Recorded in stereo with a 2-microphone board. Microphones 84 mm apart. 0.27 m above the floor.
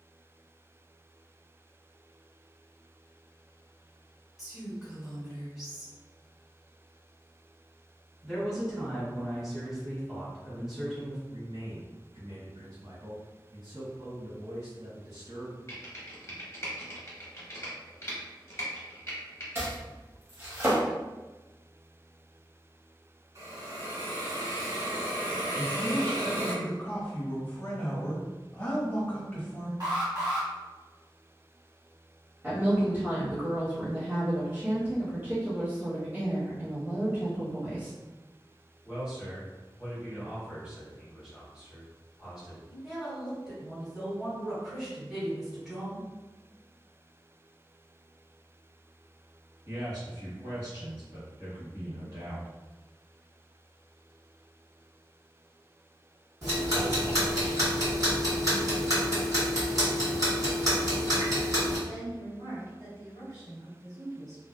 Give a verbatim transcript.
Two kilometers. There was a time when I seriously thought of inserting the remain, commanded Prince Michael, in so potent a voice that would disturb. If you wish to make your coffee room for an hour, I'll walk up to farm. At milking time, the girls were in the habit of chanting a particular sort of air in a low, gentle voice. Well, sir, what have you to offer? Said the English officer, positive. Never looked at one as though one were a Christian, did you, Mister John? He asked a few questions, but there could be no doubt.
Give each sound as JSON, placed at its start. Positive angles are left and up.
{"t": 4.4, "sound": "a woman speaking", "side_deg": -5, "distance_m": 1.5}
{"t": 8.2, "sound": "a woman speaking", "side_deg": -5, "distance_m": 1.2}
{"t": 11.3, "sound": "a man speaking", "side_deg": -50, "distance_m": 1.8}
{"t": 15.7, "sound": "typing on a keyboard", "side_deg": 30, "distance_m": 0.8}
{"t": 19.6, "sound": "chopping", "side_deg": -30, "distance_m": 0.9}
{"t": 23.4, "sound": "a hiss", "side_deg": -50, "distance_m": 1.7}
{"t": 25.5, "sound": "a man speaking", "side_deg": 20, "distance_m": 1.1}
{"t": 29.8, "sound": "an alarm", "side_deg": -55, "distance_m": 1.7}
{"t": 32.4, "sound": "a woman speaking", "side_deg": -20, "distance_m": 0.9}
{"t": 38.9, "sound": "a man speaking", "side_deg": -10, "distance_m": 1.3}
{"t": 42.7, "sound": "a woman speaking", "side_deg": 0, "distance_m": 1.5}
{"t": 49.6, "sound": "a man speaking", "side_deg": -35, "distance_m": 1.7}
{"t": 56.4, "sound": "ticking", "side_deg": -45, "distance_m": 1.9}
{"t": 61.9, "sound": "a woman speaking", "side_deg": -40, "distance_m": 1.9}